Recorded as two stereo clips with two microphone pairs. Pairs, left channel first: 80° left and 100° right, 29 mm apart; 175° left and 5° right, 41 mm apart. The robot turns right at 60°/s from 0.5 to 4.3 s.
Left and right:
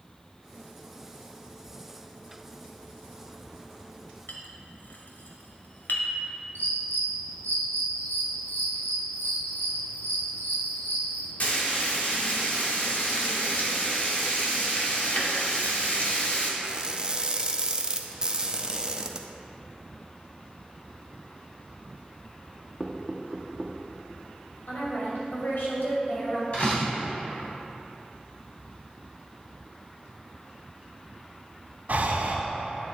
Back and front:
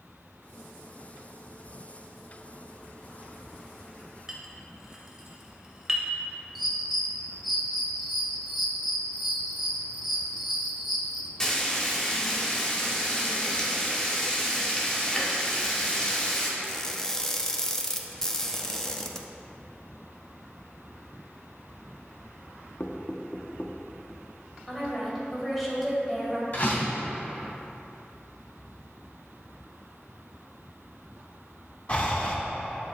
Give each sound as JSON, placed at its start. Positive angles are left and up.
{"t": 4.3, "sound": "a clink", "azimuth_deg": 70, "distance_m": 1.5}
{"t": 6.5, "sound": "a bird", "azimuth_deg": 85, "distance_m": 2.0}
{"t": 11.4, "sound": "frying", "azimuth_deg": 105, "distance_m": 1.9}
{"t": 16.6, "sound": "crushing", "azimuth_deg": -115, "distance_m": 0.7}
{"t": 22.8, "sound": "knocking", "azimuth_deg": 175, "distance_m": 0.9}
{"t": 24.7, "sound": "a woman speaking", "azimuth_deg": 85, "distance_m": 2.5}
{"t": 26.5, "sound": "a door slam", "azimuth_deg": 125, "distance_m": 3.0}
{"t": 31.9, "sound": "breathing", "azimuth_deg": -130, "distance_m": 1.6}